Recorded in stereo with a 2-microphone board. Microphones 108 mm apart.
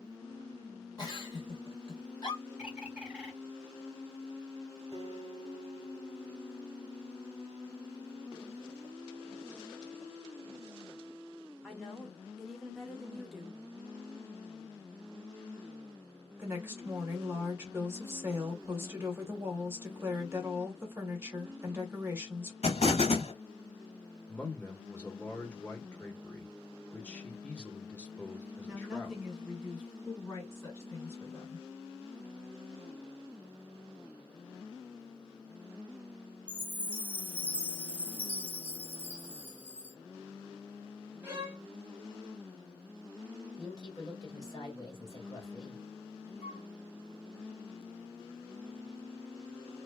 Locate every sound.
1.0 s a giggle: 40° left (ahead or behind), 1.8 m
2.6 s a bird: 10° right (ahead or behind), 1.0 m
4.9 s a guitar: 55° right (ahead or behind), 0.7 m
11.6 s a woman speaking: centre (ahead or behind), 0.9 m
16.4 s a woman speaking: 20° right (ahead or behind), 1.1 m
22.6 s an explosion: 75° left (ahead or behind), 1.0 m
24.3 s a man speaking: 10° left (ahead or behind), 1.1 m
28.7 s a woman speaking: 10° right (ahead or behind), 1.7 m
30.1 s a woman speaking: 25° left (ahead or behind), 1.8 m
36.5 s a chime: 15° right (ahead or behind), 0.7 m
41.2 s a violin: 20° right (ahead or behind), 1.5 m
43.6 s a woman speaking: 35° left (ahead or behind), 1.6 m
46.4 s a flute: 65° left (ahead or behind), 1.0 m